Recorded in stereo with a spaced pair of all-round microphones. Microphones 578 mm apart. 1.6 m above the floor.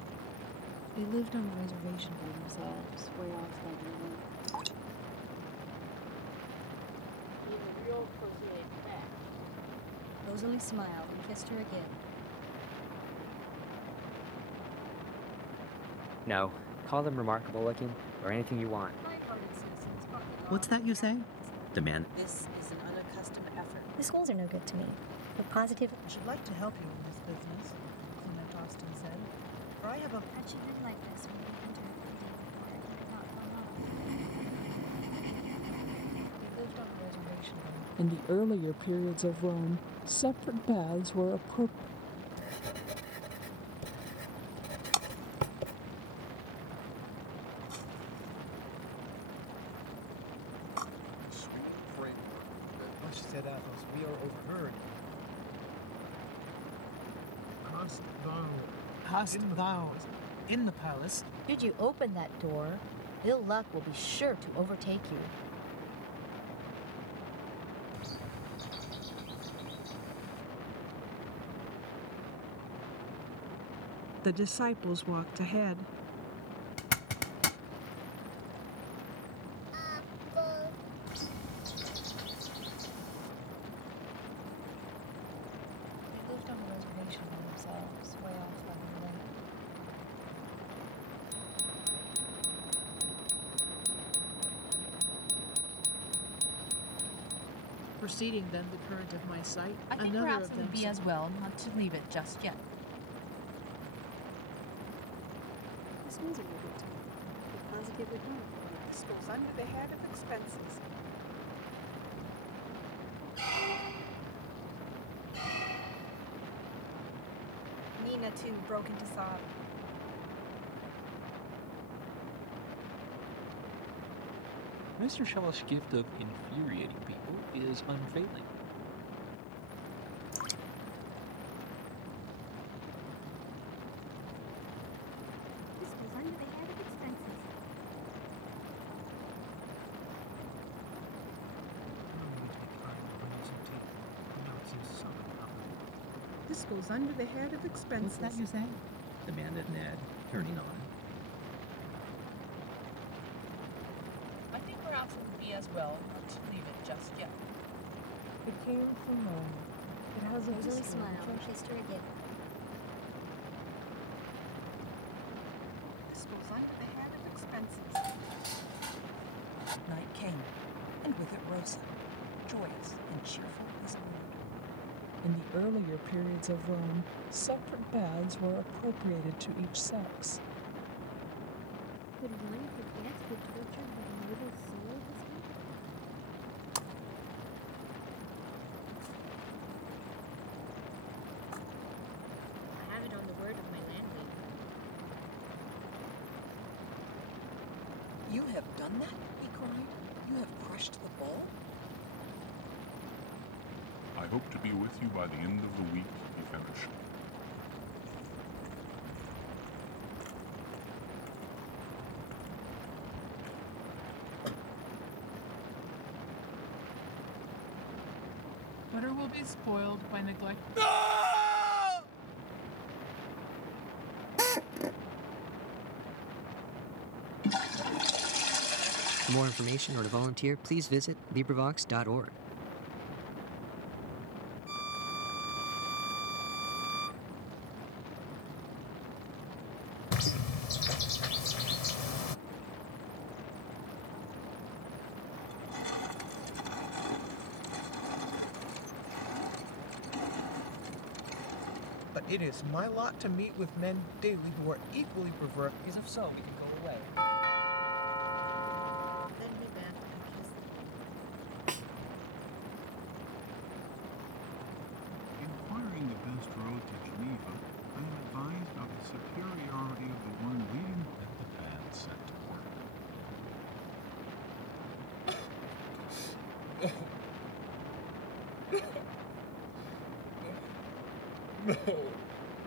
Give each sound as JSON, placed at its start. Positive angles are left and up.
{"t": 1.0, "sound": "a woman speaking", "side_deg": 25}
{"t": 4.4, "sound": "dripping", "side_deg": -40}
{"t": 7.4, "sound": "a woman speaking", "side_deg": -70}
{"t": 10.2, "sound": "a woman speaking", "side_deg": -55}
{"t": 16.3, "sound": "a man speaking", "side_deg": 5}
{"t": 19.0, "sound": "a woman speaking", "side_deg": -75}
{"t": 20.5, "sound": "a man speaking", "side_deg": 25}
{"t": 22.1, "sound": "a woman speaking", "side_deg": -45}
{"t": 24.0, "sound": "a woman speaking", "side_deg": -65}
{"t": 26.1, "sound": "a woman speaking", "side_deg": 70}
{"t": 30.3, "sound": "a woman speaking", "side_deg": -60}
{"t": 33.8, "sound": "writing", "side_deg": -35}
{"t": 36.4, "sound": "a woman speaking", "side_deg": -70}
{"t": 38.0, "sound": "a woman speaking", "side_deg": 10}
{"t": 41.8, "sound": "writing", "side_deg": -85}
{"t": 44.9, "sound": "a splash", "side_deg": -75}
{"t": 51.3, "sound": "a man speaking", "side_deg": 70}
{"t": 53.0, "sound": "a man speaking", "side_deg": 85}
{"t": 57.6, "sound": "a man speaking", "side_deg": -70}
{"t": 59.0, "sound": "a man speaking", "side_deg": 45}
{"t": 61.5, "sound": "a woman speaking", "side_deg": -65}
{"t": 67.9, "sound": "a bird", "side_deg": -50}
{"t": 74.2, "sound": "a woman speaking", "side_deg": -25}
{"t": 76.8, "sound": "a zipper", "side_deg": 55}
{"t": 79.7, "sound": "singing", "side_deg": -20}
{"t": 81.1, "sound": "a bird", "side_deg": 55}
{"t": 86.1, "sound": "a woman speaking", "side_deg": -60}
{"t": 91.3, "sound": "a bicycle bell", "side_deg": -45}
{"t": 98.0, "sound": "a woman speaking", "side_deg": 25}
{"t": 99.9, "sound": "a woman speaking", "side_deg": 45}
{"t": 106.0, "sound": "a woman speaking", "side_deg": -15}
{"t": 108.9, "sound": "a woman speaking", "side_deg": -70}
{"t": 113.4, "sound": "a squeak", "side_deg": -30}
{"t": 115.3, "sound": "a squeak", "side_deg": -30}
{"t": 118.0, "sound": "a woman speaking", "side_deg": -90}
{"t": 125.0, "sound": "a man speaking", "side_deg": -45}
{"t": 130.3, "sound": "dripping", "side_deg": 55}
{"t": 134.3, "sound": "a toilet flushing", "side_deg": -55}
{"t": 135.8, "sound": "a woman speaking", "side_deg": 30}
{"t": 142.1, "sound": "a man speaking", "side_deg": -70}
{"t": 146.5, "sound": "a woman speaking", "side_deg": -20}
{"t": 148.0, "sound": "a man speaking", "side_deg": -15}
{"t": 154.5, "sound": "a woman speaking", "side_deg": -85}
{"t": 158.5, "sound": "a woman speaking", "side_deg": 70}
{"t": 160.5, "sound": "a woman speaking", "side_deg": 75}
{"t": 166.1, "sound": "a woman speaking", "side_deg": -85}
{"t": 167.9, "sound": "dishes clattering", "side_deg": -45}
{"t": 169.9, "sound": "a woman speaking", "side_deg": 50}
{"t": 175.2, "sound": "a woman speaking", "side_deg": -65}
{"t": 182.2, "sound": "a woman speaking", "side_deg": 20}
{"t": 186.8, "sound": "a splash", "side_deg": -80}
{"t": 192.8, "sound": "a woman speaking", "side_deg": -85}
{"t": 198.3, "sound": "a woman speaking", "side_deg": 70}
{"t": 204.2, "sound": "a man speaking", "side_deg": 55}
{"t": 207.6, "sound": "footsteps", "side_deg": -75}
{"t": 214.4, "sound": "a door slam", "side_deg": -75}
{"t": 218.9, "sound": "a woman speaking", "side_deg": 40}
{"t": 220.8, "sound": "a scream", "side_deg": -55}
{"t": 224.4, "sound": "a drill", "side_deg": -5}
{"t": 227.4, "sound": "a toilet flushing", "side_deg": 45}
{"t": 229.3, "sound": "a man speaking", "side_deg": -35}
{"t": 234.7, "sound": "a violin", "side_deg": 75}
{"t": 240.1, "sound": "a bird", "side_deg": 85}
{"t": 245.4, "sound": "crushing", "side_deg": 45}
{"t": 252.2, "sound": "a woman speaking", "side_deg": 75}
{"t": 255.8, "sound": "a man speaking", "side_deg": 55}
{"t": 257.2, "sound": "a doorbell", "side_deg": 5}
{"t": 259.4, "sound": "a woman speaking", "side_deg": -85}
{"t": 261.7, "sound": "a snare drum", "side_deg": -15}
{"t": 265.4, "sound": "a man speaking", "side_deg": -30}
{"t": 271.2, "sound": "a man speaking", "side_deg": -65}
{"t": 275.3, "sound": "crying", "side_deg": 20}